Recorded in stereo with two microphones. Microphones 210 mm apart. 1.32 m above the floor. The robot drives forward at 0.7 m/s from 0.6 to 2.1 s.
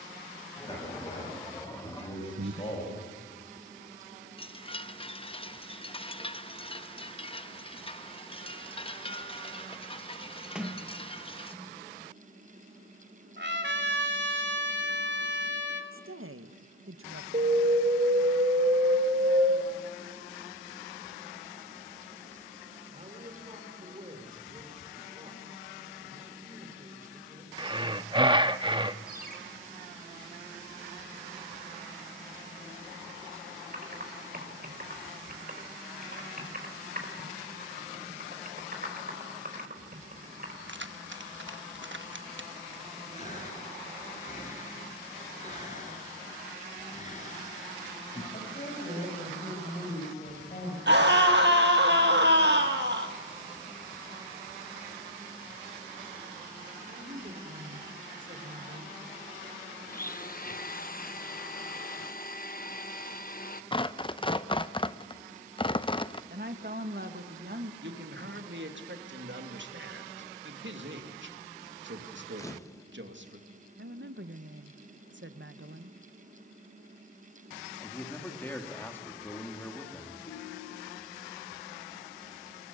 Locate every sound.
0.7 s a man speaking: 25° left (ahead or behind), 8.5 m; by 3.0 s 30° left (ahead or behind), 7.5 m
2.4 s breathing: 65° right (ahead or behind), 0.6 m
4.4 s a chime: 25° left (ahead or behind), 0.7 m
10.6 s a sliding door: 5° right (ahead or behind), 2 m
13.4 s a trumpet: 60° right (ahead or behind), 2.5 m
15.9 s a woman speaking: 85° right, 1.4 m
17.3 s an alarm: 45° right (ahead or behind), 3 m
22.9 s a man speaking: 30° right (ahead or behind), 4.5 m
27.6 s breathing: 20° right (ahead or behind), 0.8 m
29.1 s a ringtone: 45° right (ahead or behind), 3.5 m
33.7 s typing on a keyboard: 45° right (ahead or behind), 4 m
40.7 s keys jangling: 60° right (ahead or behind), 1.1 m
43.1 s a gasp: 35° left (ahead or behind), 4.5 m
48.3 s a woman speaking: 40° left (ahead or behind), 6.5 m
50.9 s a scream: 55° right (ahead or behind), 1.5 m
56.9 s a woman speaking: 40° right (ahead or behind), 5 m
59.9 s a blender: 45° left (ahead or behind), 0.9 m
63.7 s tearing paper: 25° left (ahead or behind), 0.6 m
66.3 s a woman speaking: 50° right (ahead or behind), 1.9 m
67.8 s a man speaking: 65° right (ahead or behind), 2.5 m
72.4 s a camera shutter: 15° left (ahead or behind), 0.6 m
73.8 s a woman speaking: 60° right (ahead or behind), 1.0 m
77.8 s a man speaking: 10° left (ahead or behind), 3.5 m
80.3 s a ringtone: 50° left (ahead or behind), 3.5 m